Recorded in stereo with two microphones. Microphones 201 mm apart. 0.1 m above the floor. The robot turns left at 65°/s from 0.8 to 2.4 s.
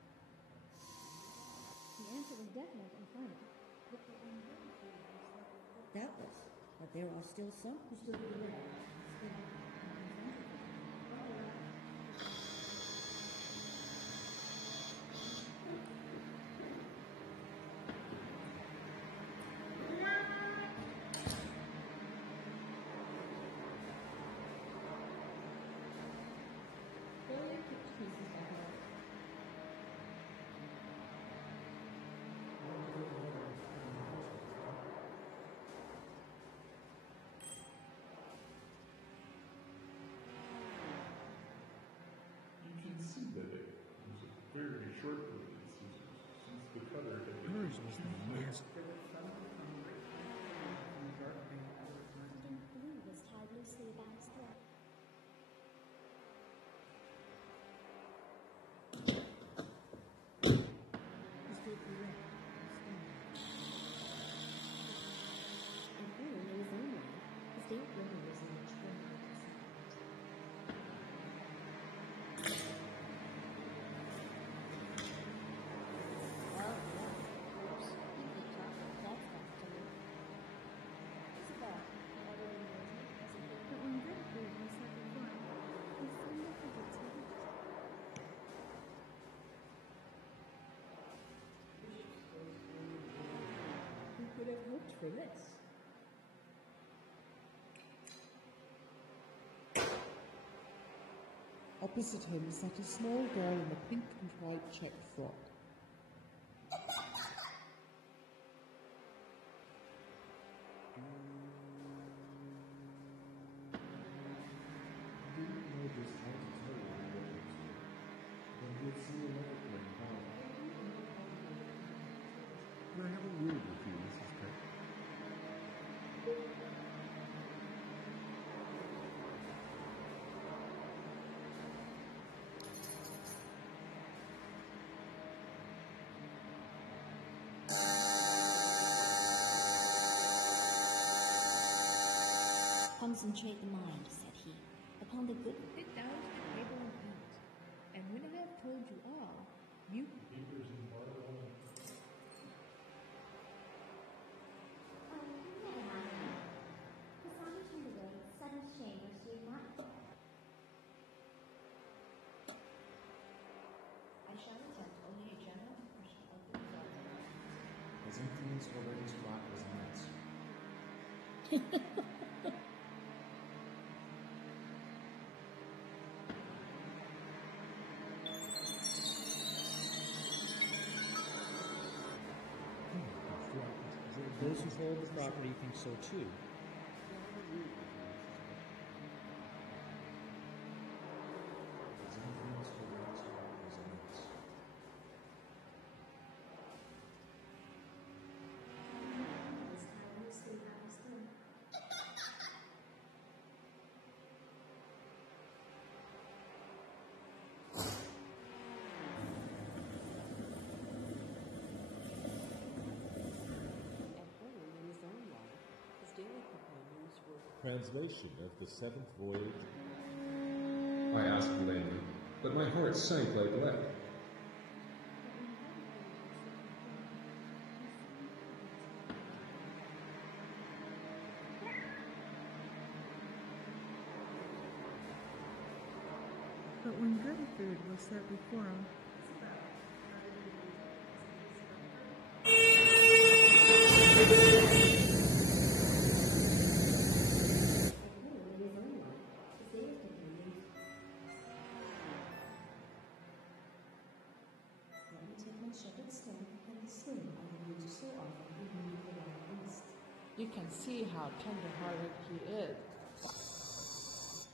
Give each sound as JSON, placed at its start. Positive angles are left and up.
{"t": 2.0, "sound": "a woman speaking", "side_deg": 5, "distance_m": 1.8}
{"t": 4.1, "sound": "a woman speaking", "side_deg": 5, "distance_m": 4.5}
{"t": 5.9, "sound": "a woman speaking", "side_deg": 40, "distance_m": 1.7}
{"t": 7.9, "sound": "a woman speaking", "side_deg": 60, "distance_m": 7.0}
{"t": 11.9, "sound": "a camera shutter", "side_deg": -80, "distance_m": 3.0}
{"t": 15.6, "sound": "a cat meowing", "side_deg": 80, "distance_m": 3.5}
{"t": 20.8, "sound": "a door slam", "side_deg": 45, "distance_m": 3.0}
{"t": 27.3, "sound": "a woman speaking", "side_deg": 60, "distance_m": 3.0}
{"t": 32.6, "sound": "a man speaking", "side_deg": 25, "distance_m": 7.0}
{"t": 37.4, "sound": "a bicycle bell", "side_deg": -45, "distance_m": 8.0}
{"t": 42.6, "sound": "a man speaking", "side_deg": -35, "distance_m": 7.0}
{"t": 47.4, "sound": "a man speaking", "side_deg": 5, "distance_m": 1.2}
{"t": 48.8, "sound": "a man speaking", "side_deg": -60, "distance_m": 7.0}
{"t": 52.3, "sound": "a woman speaking", "side_deg": -25, "distance_m": 3.0}
{"t": 58.9, "sound": "a door slam", "side_deg": 25, "distance_m": 0.8}
{"t": 61.5, "sound": "a woman speaking", "side_deg": 15, "distance_m": 1.6}
{"t": 63.4, "sound": "a camera shutter", "side_deg": 65, "distance_m": 2.5}
{"t": 66.0, "sound": "a woman speaking", "side_deg": 30, "distance_m": 1.6}
{"t": 68.0, "sound": "a woman speaking", "side_deg": 75, "distance_m": 3.5}
{"t": 72.4, "sound": "dishes clattering", "side_deg": 75, "distance_m": 5.0}
{"t": 76.5, "sound": "a woman speaking", "side_deg": 20, "distance_m": 4.0}
{"t": 81.4, "sound": "a woman speaking", "side_deg": -20, "distance_m": 3.5}
{"t": 83.7, "sound": "a woman speaking", "side_deg": 15, "distance_m": 1.6}
{"t": 88.2, "sound": "tapping", "side_deg": 35, "distance_m": 3.0}
{"t": 91.7, "sound": "a man speaking", "side_deg": -40, "distance_m": 9.5}
{"t": 94.2, "sound": "a woman speaking", "side_deg": 35, "distance_m": 1.6}
{"t": 97.8, "sound": "a gunshot", "side_deg": -45, "distance_m": 6.5}
{"t": 101.8, "sound": "a woman speaking", "side_deg": 30, "distance_m": 1.8}
{"t": 106.7, "sound": "laughter", "side_deg": 15, "distance_m": 3.5}
{"t": 110.9, "sound": "singing", "side_deg": 50, "distance_m": 2.0}
{"t": 115.2, "sound": "a man speaking", "side_deg": 50, "distance_m": 4.5}
{"t": 120.3, "sound": "a woman speaking", "side_deg": 50, "distance_m": 7.5}
{"t": 122.9, "sound": "a man speaking", "side_deg": -15, "distance_m": 1.5}
{"t": 126.3, "sound": "a cowbell", "side_deg": -15, "distance_m": 4.0}
{"t": 132.6, "sound": "keys jangling", "side_deg": -45, "distance_m": 3.5}
{"t": 137.7, "sound": "a buzzer", "side_deg": -20, "distance_m": 1.5}
{"t": 143.0, "sound": "a woman speaking", "side_deg": 30, "distance_m": 2.5}
{"t": 145.8, "sound": "a woman speaking", "side_deg": 50, "distance_m": 1.7}
{"t": 150.2, "sound": "a man speaking", "side_deg": -35, "distance_m": 9.5}
{"t": 151.6, "sound": "keys jangling", "side_deg": -35, "distance_m": 5.0}
{"t": 155.1, "sound": "a woman speaking", "side_deg": 10, "distance_m": 5.0}
{"t": 159.8, "sound": "a cupboard door", "side_deg": -30, "distance_m": 1.0}
{"t": 164.3, "sound": "a woman speaking", "side_deg": 30, "distance_m": 8.0}
{"t": 168.0, "sound": "a man speaking", "side_deg": -30, "distance_m": 5.5}
{"t": 171.4, "sound": "a giggle", "side_deg": -25, "distance_m": 0.9}
{"t": 178.3, "sound": "a chime", "side_deg": 25, "distance_m": 1.2}
{"t": 182.9, "sound": "a man speaking", "side_deg": -20, "distance_m": 1.1}
{"t": 184.4, "sound": "a man speaking", "side_deg": 35, "distance_m": 1.6}
{"t": 187.1, "sound": "a man speaking", "side_deg": 20, "distance_m": 2.5}
{"t": 192.0, "sound": "a man speaking", "side_deg": -50, "distance_m": 4.5}
{"t": 198.8, "sound": "a woman speaking", "side_deg": -70, "distance_m": 7.5}
{"t": 201.7, "sound": "laughter", "side_deg": 60, "distance_m": 3.5}
{"t": 207.7, "sound": "a whoosh", "side_deg": 15, "distance_m": 3.5}
{"t": 209.2, "sound": "boiling", "side_deg": 80, "distance_m": 7.0}
{"t": 214.2, "sound": "a woman speaking", "side_deg": 0, "distance_m": 3.0}
{"t": 217.6, "sound": "a man speaking", "side_deg": -20, "distance_m": 1.9}
{"t": 219.8, "sound": "a violin", "side_deg": 35, "distance_m": 0.7}
{"t": 221.1, "sound": "a man speaking", "side_deg": -60, "distance_m": 4.0}
{"t": 225.2, "sound": "a woman speaking", "side_deg": 40, "distance_m": 3.0}
{"t": 231.6, "sound": "a cat meowing", "side_deg": 10, "distance_m": 1.2}
{"t": 236.8, "sound": "a woman speaking", "side_deg": 0, "distance_m": 1.2}
{"t": 239.2, "sound": "a woman speaking", "side_deg": -70, "distance_m": 8.0}
{"t": 242.4, "sound": "a car horn", "side_deg": 15, "distance_m": 4.5}
{"t": 243.9, "sound": "a hiss", "side_deg": -15, "distance_m": 1.3}
{"t": 248.0, "sound": "a woman speaking", "side_deg": 65, "distance_m": 5.0}
{"t": 250.7, "sound": "a ringtone", "side_deg": -60, "distance_m": 7.0}
{"t": 255.1, "sound": "a woman speaking", "side_deg": -15, "distance_m": 6.5}
{"t": 260.4, "sound": "a woman speaking", "side_deg": 0, "distance_m": 3.0}
{"t": 262.9, "sound": "a camera shutter", "side_deg": 25, "distance_m": 1.3}